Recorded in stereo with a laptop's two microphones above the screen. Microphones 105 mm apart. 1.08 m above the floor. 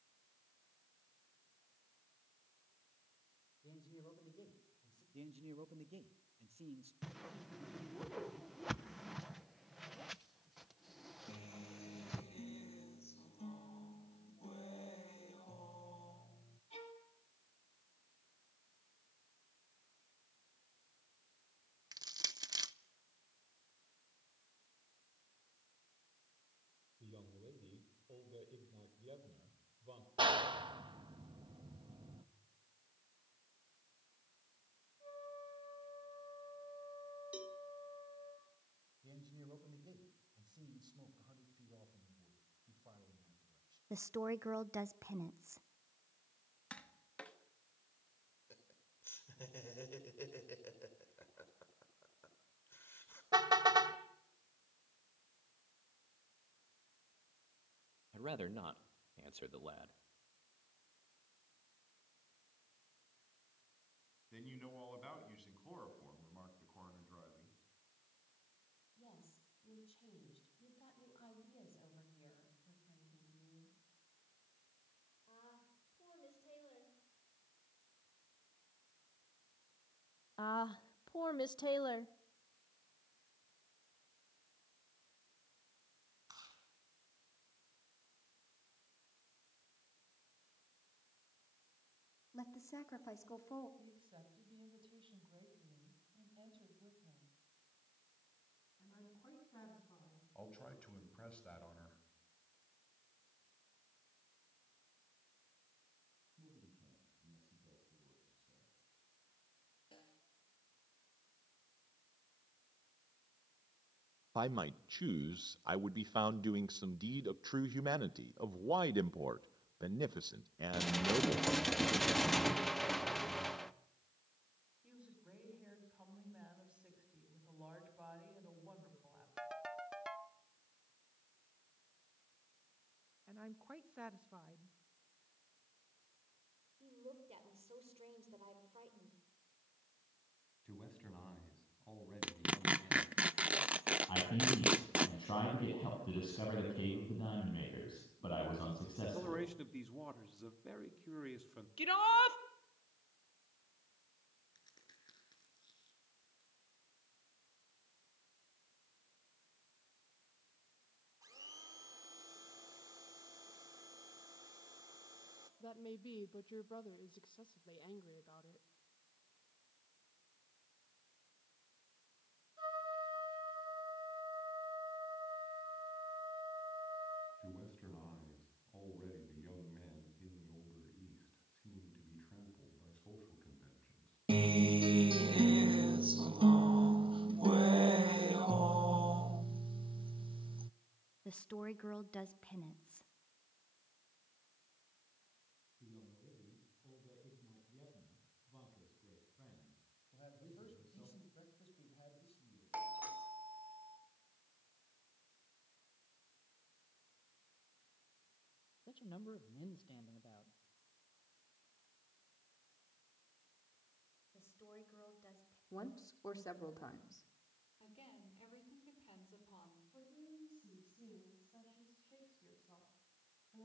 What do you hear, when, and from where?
3.6 s a man speaking: 40° left (ahead or behind), 4.5 m
5.1 s a man speaking: 80° right, 1.2 m
7.0 s a whoosh: 5° right (ahead or behind), 0.8 m
11.3 s a guitar: 75° left (ahead or behind), 1.0 m
16.7 s a violin: 80° left, 3.5 m
21.9 s crushing: 40° right (ahead or behind), 0.7 m
27.0 s a man speaking: 75° right (ahead or behind), 4 m
30.2 s a clap: 50° right (ahead or behind), 0.9 m
35.0 s a trumpet: 75° left (ahead or behind), 7 m
37.3 s a cowbell: 10° right (ahead or behind), 0.9 m
39.0 s a man speaking: 45° right (ahead or behind), 5 m
43.9 s a woman speaking: 30° right (ahead or behind), 0.7 m
46.7 s tapping: 10° left (ahead or behind), 2 m
48.5 s laughter: 20° left (ahead or behind), 3.5 m
53.3 s a car horn: 40° right (ahead or behind), 2 m
58.1 s a man speaking: 70° right (ahead or behind), 0.9 m
64.3 s a man speaking: centre (ahead or behind), 7.5 m
69.0 s a woman speaking: 65° left (ahead or behind), 6.5 m
75.3 s a woman speaking: 85° left, 4.5 m
80.4 s a woman speaking: 45° left (ahead or behind), 0.7 m
86.3 s chewing: 35° right (ahead or behind), 7.5 m
92.3 s a woman speaking: 30° left (ahead or behind), 3 m
93.8 s a woman speaking: 50° right (ahead or behind), 6 m
98.8 s a woman speaking: 50° left (ahead or behind), 8 m
100.3 s a man speaking: 10° left (ahead or behind), 8 m
106.4 s a man speaking: 70° right (ahead or behind), 7 m
109.9 s a snare drum: 55° left (ahead or behind), 6 m
114.3 s a man speaking: 45° right (ahead or behind), 0.8 m
120.7 s dishes clattering: centre (ahead or behind), 0.8 m
124.8 s a woman speaking: 10° right (ahead or behind), 6 m
129.4 s a ringtone: 5° right (ahead or behind), 1.2 m
133.3 s a woman speaking: 10° right (ahead or behind), 0.8 m
136.8 s a woman speaking: 80° right, 4 m
140.7 s a man speaking: 10° left (ahead or behind), 8 m
142.2 s tearing paper: 10° right (ahead or behind), 0.9 m
144.1 s a man speaking: 50° left (ahead or behind), 8 m
149.0 s a man speaking: centre (ahead or behind), 2 m
151.8 s a shout: 60° left (ahead or behind), 1.9 m
154.6 s a crack: 45° left (ahead or behind), 5.5 m
161.2 s a blender: 35° right (ahead or behind), 2.5 m
165.6 s a woman speaking: 50° left (ahead or behind), 1.3 m
172.6 s a trumpet: 45° right (ahead or behind), 3.5 m
177.4 s a man speaking: 10° left (ahead or behind), 9.5 m
184.3 s a guitar: 55° right (ahead or behind), 0.5 m
191.2 s a woman speaking: 10° left (ahead or behind), 1.1 m
195.8 s a man speaking: 5° left (ahead or behind), 8.5 m
200.1 s a man speaking: 75° left (ahead or behind), 5.5 m
202.7 s a doorbell: 15° right (ahead or behind), 5 m
208.9 s a man speaking: 50° left (ahead or behind), 1.1 m
214.3 s a woman speaking: 25° left (ahead or behind), 4 m
215.7 s a woman speaking: 35° left (ahead or behind), 2.5 m
217.8 s a woman speaking: 70° left (ahead or behind), 4.5 m
219.9 s a woman speaking: 30° left (ahead or behind), 8.5 m